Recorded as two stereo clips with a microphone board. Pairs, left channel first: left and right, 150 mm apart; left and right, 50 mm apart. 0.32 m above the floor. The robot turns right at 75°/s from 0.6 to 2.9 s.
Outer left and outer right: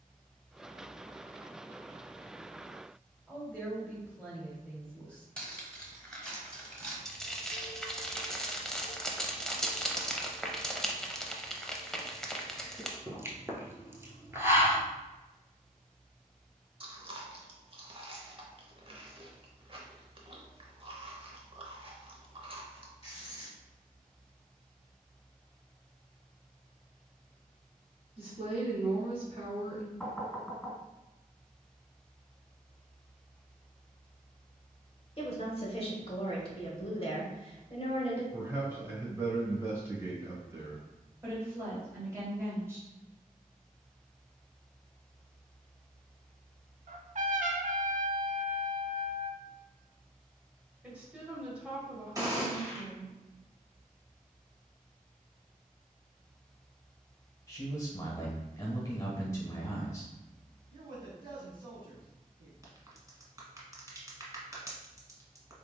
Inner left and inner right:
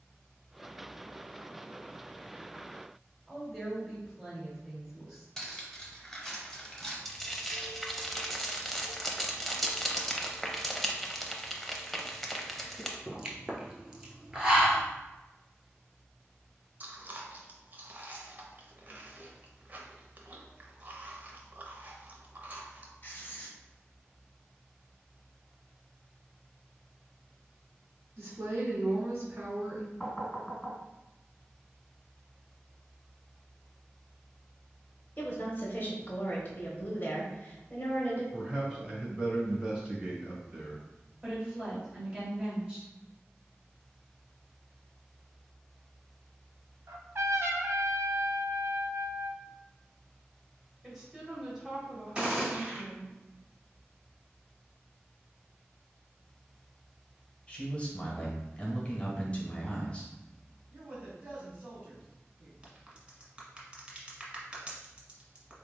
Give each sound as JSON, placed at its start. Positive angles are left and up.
{"t": 3.3, "sound": "a woman speaking", "side_deg": 10, "distance_m": 1.6}
{"t": 5.4, "sound": "cutlery clinking", "side_deg": 5, "distance_m": 1.0}
{"t": 7.0, "sound": "frying", "side_deg": 5, "distance_m": 0.5}
{"t": 13.1, "sound": "a pop", "side_deg": -15, "distance_m": 0.9}
{"t": 16.8, "sound": "chewing", "side_deg": -35, "distance_m": 0.7}
{"t": 23.0, "sound": "writing", "side_deg": 40, "distance_m": 1.0}
{"t": 28.2, "sound": "a woman speaking", "side_deg": -35, "distance_m": 1.9}
{"t": 30.0, "sound": "knocking", "side_deg": 5, "distance_m": 1.7}
{"t": 35.2, "sound": "a woman speaking", "side_deg": 40, "distance_m": 1.1}
{"t": 38.3, "sound": "a man speaking", "side_deg": -15, "distance_m": 1.3}
{"t": 41.2, "sound": "a woman speaking", "side_deg": -20, "distance_m": 2.0}
{"t": 46.9, "sound": "a trumpet", "side_deg": -60, "distance_m": 0.5}
{"t": 50.8, "sound": "a woman speaking", "side_deg": -10, "distance_m": 1.2}
{"t": 52.1, "sound": "a gunshot", "side_deg": -25, "distance_m": 1.5}
{"t": 57.5, "sound": "a man speaking", "side_deg": 20, "distance_m": 1.2}
{"t": 60.7, "sound": "a man speaking", "side_deg": -30, "distance_m": 1.8}
{"t": 62.6, "sound": "a crack", "side_deg": -20, "distance_m": 1.1}